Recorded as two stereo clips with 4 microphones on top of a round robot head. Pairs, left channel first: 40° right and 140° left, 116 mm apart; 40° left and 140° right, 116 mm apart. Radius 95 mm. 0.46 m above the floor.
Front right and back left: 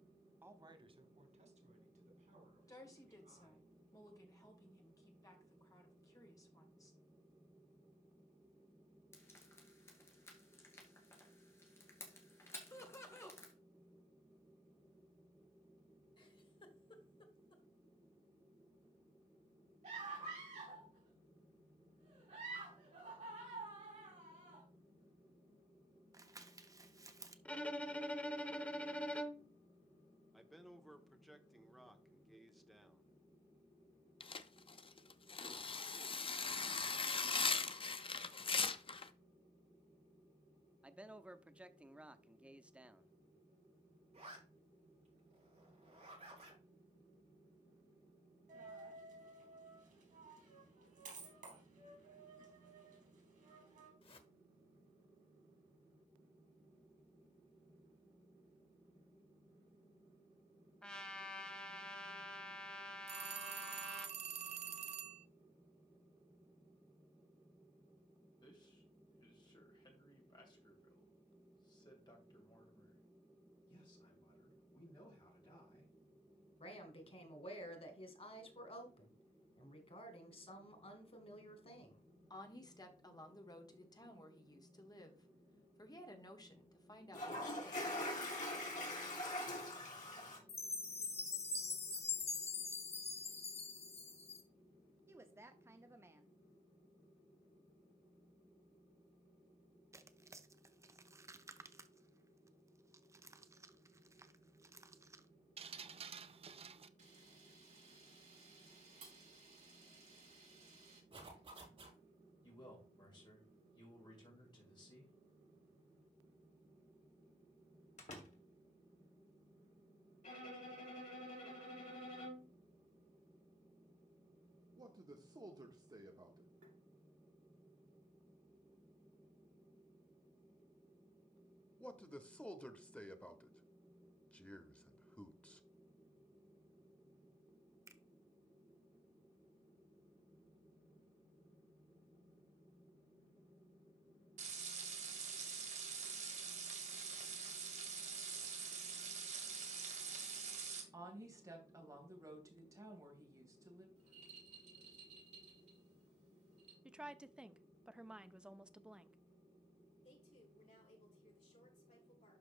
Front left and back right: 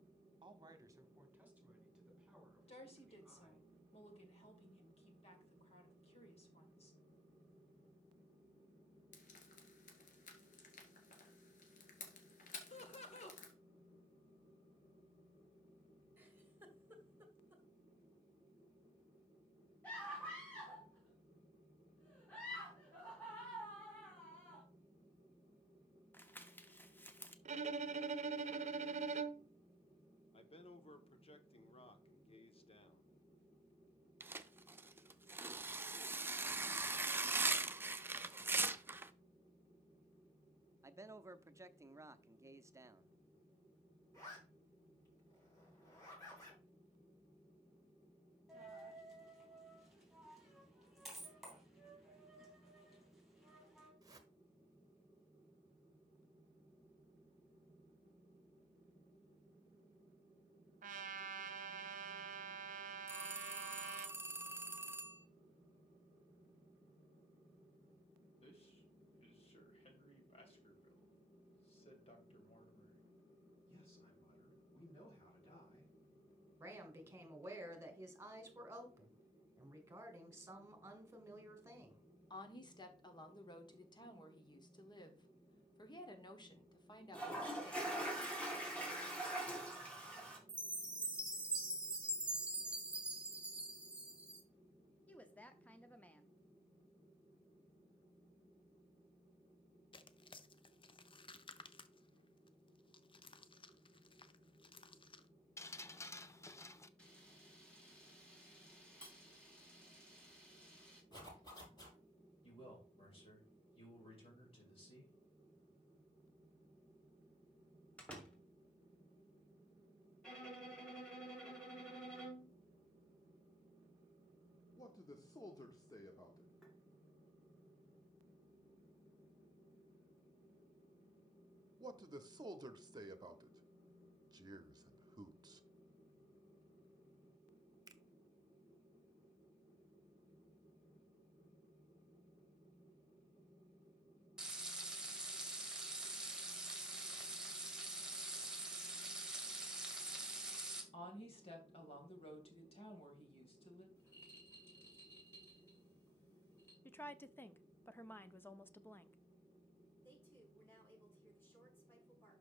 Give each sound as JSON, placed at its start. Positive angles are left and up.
{"t": 0.4, "sound": "a man speaking", "azimuth_deg": -155, "distance_m": 1.1}
{"t": 2.7, "sound": "a woman speaking", "azimuth_deg": 15, "distance_m": 2.5}
{"t": 9.1, "sound": "frying", "azimuth_deg": 30, "distance_m": 1.6}
{"t": 12.7, "sound": "laughter", "azimuth_deg": 25, "distance_m": 2.0}
{"t": 16.2, "sound": "a giggle", "azimuth_deg": -70, "distance_m": 1.6}
{"t": 19.8, "sound": "a scream", "azimuth_deg": 115, "distance_m": 3.5}
{"t": 26.1, "sound": "crumpling", "azimuth_deg": 105, "distance_m": 1.0}
{"t": 27.4, "sound": "a violin", "azimuth_deg": -120, "distance_m": 0.7}
{"t": 30.3, "sound": "a man speaking", "azimuth_deg": 45, "distance_m": 1.2}
{"t": 34.2, "sound": "tearing paper", "azimuth_deg": -70, "distance_m": 0.6}
{"t": 40.8, "sound": "a man speaking", "azimuth_deg": -155, "distance_m": 0.7}
{"t": 44.1, "sound": "a zipper", "azimuth_deg": 105, "distance_m": 6.0}
{"t": 48.5, "sound": "a dropped coin", "azimuth_deg": 135, "distance_m": 3.5}
{"t": 54.0, "sound": "a whoosh", "azimuth_deg": -80, "distance_m": 1.1}
{"t": 60.8, "sound": "a trumpet", "azimuth_deg": -125, "distance_m": 0.8}
{"t": 63.1, "sound": "a phone ringing", "azimuth_deg": 155, "distance_m": 0.7}
{"t": 68.4, "sound": "a man speaking", "azimuth_deg": 10, "distance_m": 3.0}
{"t": 73.7, "sound": "a man speaking", "azimuth_deg": 5, "distance_m": 5.0}
{"t": 76.6, "sound": "a woman speaking", "azimuth_deg": -70, "distance_m": 2.0}
{"t": 82.3, "sound": "a woman speaking", "azimuth_deg": 5, "distance_m": 1.5}
{"t": 87.1, "sound": "a toilet flushing", "azimuth_deg": -35, "distance_m": 3.0}
{"t": 90.5, "sound": "a chime", "azimuth_deg": -60, "distance_m": 1.4}
{"t": 95.1, "sound": "a woman speaking", "azimuth_deg": 105, "distance_m": 0.8}
{"t": 99.9, "sound": "tearing paper", "azimuth_deg": 75, "distance_m": 0.7}
{"t": 105.6, "sound": "dripping", "azimuth_deg": 105, "distance_m": 0.6}
{"t": 107.0, "sound": "a camera shutter", "azimuth_deg": 125, "distance_m": 5.5}
{"t": 111.1, "sound": "a zipper", "azimuth_deg": 95, "distance_m": 7.0}
{"t": 112.4, "sound": "a man speaking", "azimuth_deg": 5, "distance_m": 3.5}
{"t": 118.0, "sound": "a door slam", "azimuth_deg": -35, "distance_m": 2.5}
{"t": 120.2, "sound": "a violin", "azimuth_deg": -40, "distance_m": 5.0}
{"t": 124.8, "sound": "a man speaking", "azimuth_deg": 90, "distance_m": 1.1}
{"t": 126.6, "sound": "tapping", "azimuth_deg": 130, "distance_m": 1.4}
{"t": 131.8, "sound": "a man speaking", "azimuth_deg": -115, "distance_m": 1.0}
{"t": 137.9, "sound": "a finger snap", "azimuth_deg": -175, "distance_m": 1.0}
{"t": 144.4, "sound": "frying", "azimuth_deg": 140, "distance_m": 2.0}
{"t": 150.9, "sound": "a woman speaking", "azimuth_deg": 75, "distance_m": 3.0}
{"t": 153.9, "sound": "a rattle", "azimuth_deg": 110, "distance_m": 6.5}
{"t": 156.8, "sound": "a woman speaking", "azimuth_deg": 70, "distance_m": 0.7}
{"t": 160.0, "sound": "a woman speaking", "azimuth_deg": -30, "distance_m": 5.0}